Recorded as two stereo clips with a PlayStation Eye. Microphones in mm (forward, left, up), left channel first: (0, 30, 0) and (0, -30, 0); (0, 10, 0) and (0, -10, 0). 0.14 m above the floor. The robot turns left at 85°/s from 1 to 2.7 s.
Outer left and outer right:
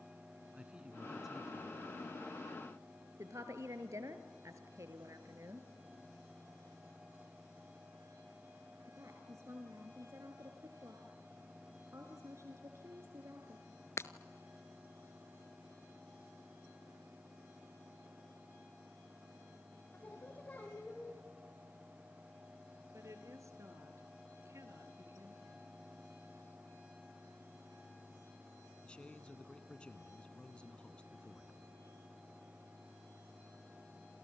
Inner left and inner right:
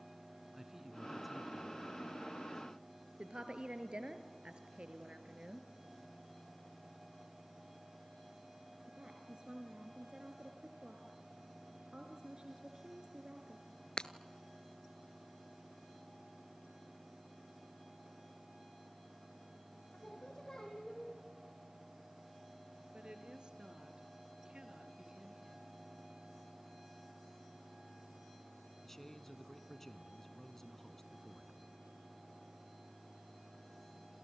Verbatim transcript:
I think you're going to take her. Did Papa eat any dinner? Asked Katie one afternoon. Dad, he swung around and set off at a quick walk. All his motions were curiously rapid. But it is God. Cannot be in him. The shades of the great Virginians rose in a host before him.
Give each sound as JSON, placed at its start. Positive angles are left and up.
{"t": 0.5, "sound": "a man speaking", "azimuth_deg": -140, "distance_m": 1.6}
{"t": 3.2, "sound": "a woman speaking", "side_deg": -60, "distance_m": 2.5}
{"t": 8.9, "sound": "a woman speaking", "side_deg": -55, "distance_m": 2.0}
{"t": 14.0, "sound": "breaking glass", "side_deg": 50, "distance_m": 0.8}
{"t": 19.9, "sound": "singing", "side_deg": 25, "distance_m": 4.0}
{"t": 22.9, "sound": "a woman speaking", "side_deg": -60, "distance_m": 2.5}
{"t": 28.8, "sound": "a man speaking", "side_deg": 20, "distance_m": 1.3}